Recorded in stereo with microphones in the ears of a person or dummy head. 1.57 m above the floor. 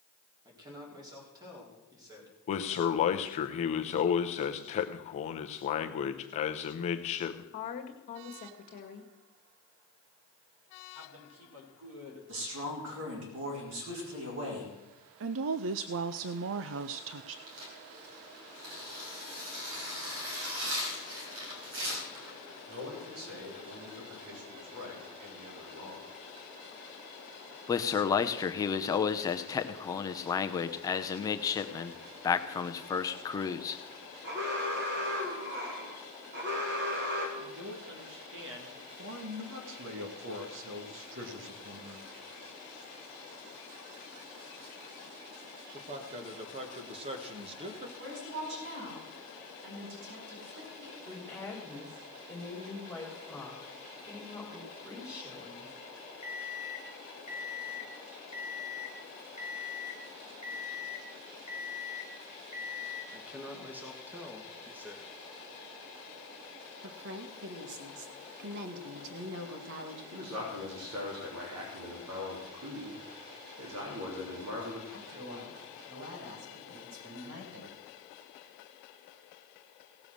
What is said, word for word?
I cannot myself tell, he said. With Sir Leicester, he was always as technical in his language as a midshipman. Hard on the secretary. Have them keep a good... The strong current bore him swiftly away. And all this while Sir Morehouse touched. No one can say that the interpretation was right and the other wrong. With Sir Leicester, he was always as technical in his language as a midshipman back from his first cruise. I don't understand. Why not lay up for ourselves treasures upon earth? If I've got it affected the sections different. Where's the watch now? And the detective with Agnes in a new white frock came out with free showing. I cannot myself tell, he said. Her frank courtesies commended me to the noble dowager. He was not as astonished at my acting in the bow of the cruise as I was at his marvelous. After all, the lad asked for things from the night.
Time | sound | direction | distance
0.5 | a man speaking | 15° right (ahead or behind) | 4 m
2.5 | a man speaking | 30° left (ahead or behind) | 0.7 m
7.5 | a woman speaking | 40° left (ahead or behind) | 1.6 m
10.9 | a man speaking | 70° right (ahead or behind) | 4 m
12.3 | a man speaking | 85° right | 3.5 m
15.2 | a woman speaking | 65° right (ahead or behind) | 0.5 m
17.5 | tearing paper | 75° right (ahead or behind) | 3.5 m
22.7 | a man speaking | 90° right | 8.5 m
27.7 | a man speaking | 10° left (ahead or behind) | 0.7 m
34.2 | an alarm | 60° right (ahead or behind) | 2.0 m
37.4 | a man speaking | 60° right (ahead or behind) | 2.5 m
39.0 | a man speaking | 60° right (ahead or behind) | 2.5 m
45.7 | a man speaking | 25° right (ahead or behind) | 1.7 m
48.0 | a woman speaking | 70° right (ahead or behind) | 4.5 m
51.0 | a woman speaking | 5° left (ahead or behind) | 4 m
56.2 | an alarm clock | 40° left (ahead or behind) | 1.3 m
63.1 | a man speaking | centre (ahead or behind) | 2.0 m
66.8 | a woman speaking | 55° right (ahead or behind) | 1.7 m
70.1 | a man speaking | 85° right | 3 m
74.9 | a man speaking | 60° right (ahead or behind) | 9 m